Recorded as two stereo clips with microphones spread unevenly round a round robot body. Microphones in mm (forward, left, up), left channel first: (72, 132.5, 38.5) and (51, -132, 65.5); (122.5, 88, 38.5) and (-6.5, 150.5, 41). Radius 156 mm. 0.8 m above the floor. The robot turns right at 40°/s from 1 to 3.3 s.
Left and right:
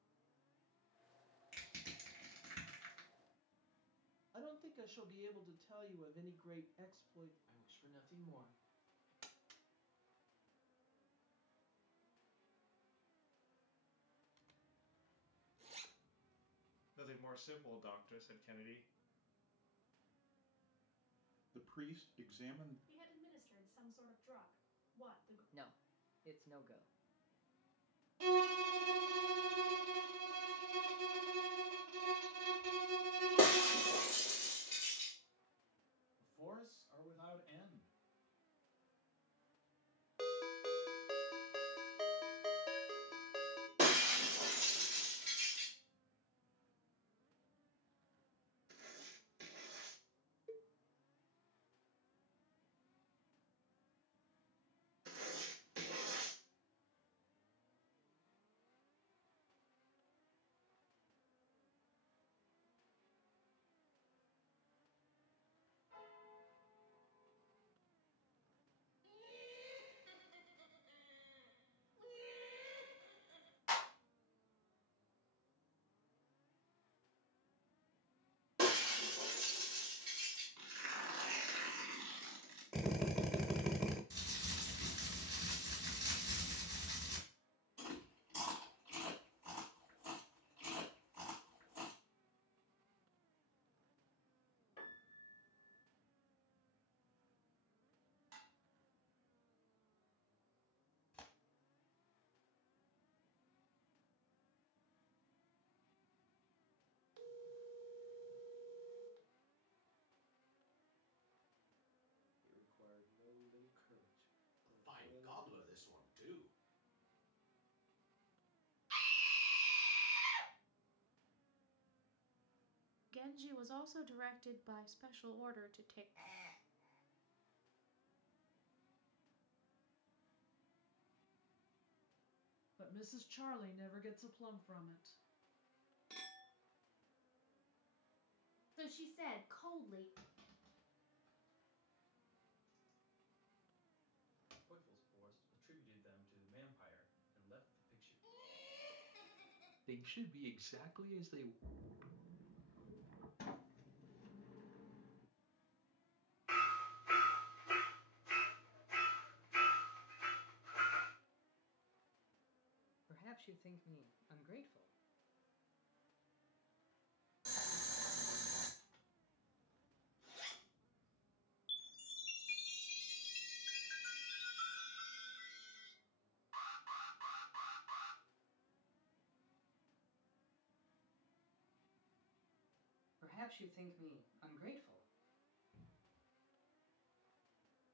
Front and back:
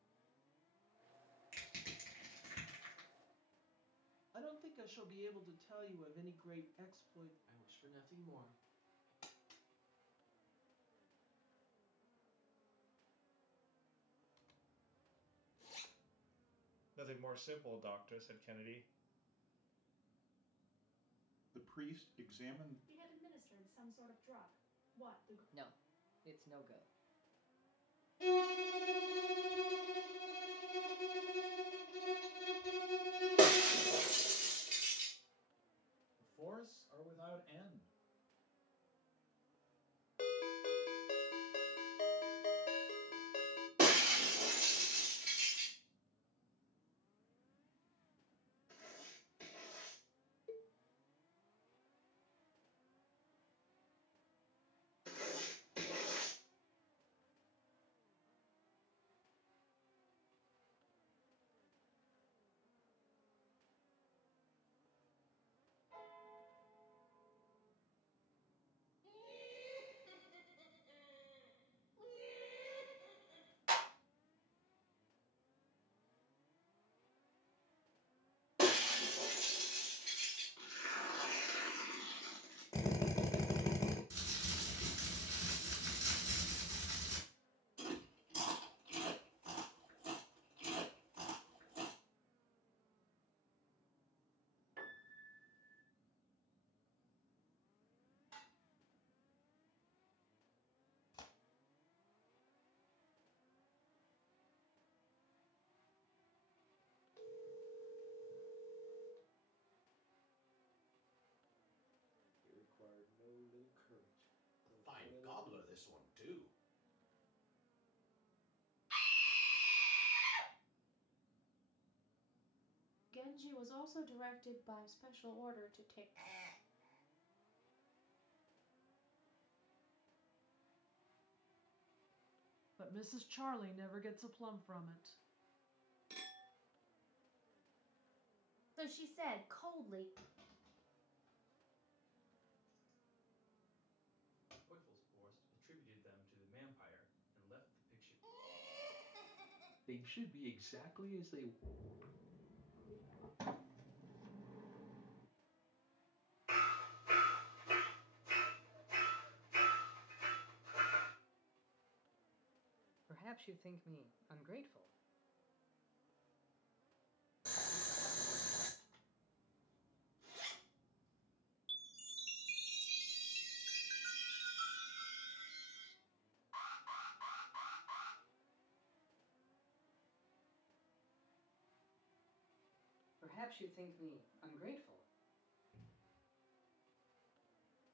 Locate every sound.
1.5 s crushing: 175° left, 1.5 m; by 3.1 s 125° right, 1.5 m
4.3 s a woman speaking: 165° right, 0.8 m
7.5 s a woman speaking: 165° left, 1.8 m
9.2 s crumpling: 70° right, 0.7 m
14.4 s a zipper: 25° right, 0.6 m
17.0 s a man speaking: 130° left, 1.0 m
21.5 s a man speaking: 160° right, 0.9 m
22.9 s a woman speaking: 160° right, 2.5 m
25.5 s a man speaking: straight behind, 0.5 m
28.2 s a violin: 75° right, 0.5 m
33.4 s breaking glass: 170° left, 1.1 m
36.2 s a man speaking: 160° right, 2.5 m
40.2 s a ringtone: 10° right, 0.7 m
43.8 s breaking glass: 165° right, 2 m
48.7 s writing: 100° right, 0.7 m
50.5 s a cowbell: 20° right, 0.8 m
55.0 s writing: 145° right, 0.7 m
65.9 s a piano: 155° right, 2.5 m
69.0 s laughter: 140° right, 1.0 m
73.7 s a clap: 145° left, 2 m
78.6 s breaking glass: 155° right, 2 m
80.6 s tearing paper: 110° right, 1.6 m
82.7 s a drill: 5° left, 1.0 m
84.1 s crumpling: 170° right, 3 m
87.8 s chewing: 165° right, 2.5 m
94.8 s a piano: 160° left, 1.0 m
98.3 s dishes clattering: 140° right, 1.1 m
101.1 s tearing paper: 5° right, 0.7 m
107.2 s a phone ringing: 105° right, 0.8 m
112.4 s a man speaking: 140° right, 1.2 m
114.7 s a man speaking: 155° right, 2.5 m
118.9 s a scream: 120° right, 1.5 m
123.1 s a woman speaking: 70° right, 0.6 m
126.2 s a squeak: straight behind, 0.6 m
132.8 s a woman speaking: 75° left, 0.9 m
136.1 s a clink: 175° left, 1.2 m
138.8 s a woman speaking: 90° left, 0.8 m
140.2 s a clunk: 115° right, 1.5 m
144.7 s a man speaking: 175° left, 2.5 m
148.2 s laughter: 95° left, 1.0 m
149.9 s a man speaking: 110° right, 0.8 m
151.6 s a splash: 50° right, 0.8 m
153.4 s a sliding door: 105° left, 1.1 m
156.5 s hammering: 175° left, 2.5 m
163.1 s a man speaking: 75° left, 0.6 m
167.4 s boiling: 130° right, 1.5 m
168.8 s a zipper: 175° left, 1.5 m
171.7 s a chime: 115° left, 1.0 m
176.5 s an alarm: 95° right, 1.4 m
183.2 s a man speaking: 115° right, 1.6 m
185.7 s a cupboard door: 160° left, 1.7 m